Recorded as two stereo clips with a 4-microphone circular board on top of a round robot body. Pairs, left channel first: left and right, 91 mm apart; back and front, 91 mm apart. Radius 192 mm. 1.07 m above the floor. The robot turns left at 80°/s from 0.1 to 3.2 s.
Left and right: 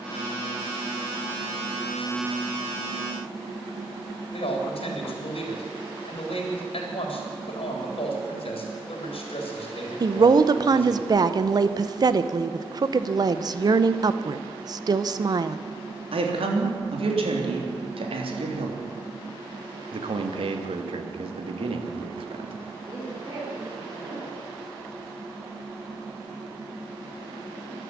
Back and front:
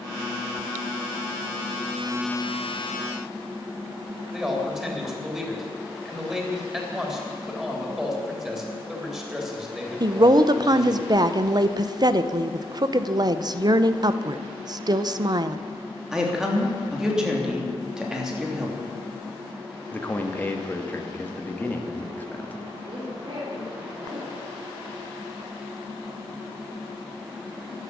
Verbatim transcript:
They all attended to believe it, and the lady at once put on the false pretense the rich dresses they had. He rolled upon his back and lay pathetically with crooked legs yearning upward, still smiling. I have come of your journey to ask your help. The coin paid for the trip because the beginning of the was found.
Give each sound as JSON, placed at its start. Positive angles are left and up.
{"t": 4.3, "sound": "a man speaking", "azimuth_deg": 85, "distance_m": 3.5}
{"t": 10.0, "sound": "a woman speaking", "azimuth_deg": -45, "distance_m": 0.8}
{"t": 16.1, "sound": "a man speaking", "azimuth_deg": -85, "distance_m": 3.5}
{"t": 19.9, "sound": "a man speaking", "azimuth_deg": -110, "distance_m": 1.7}
{"t": 22.9, "sound": "a woman speaking", "azimuth_deg": -40, "distance_m": 4.0}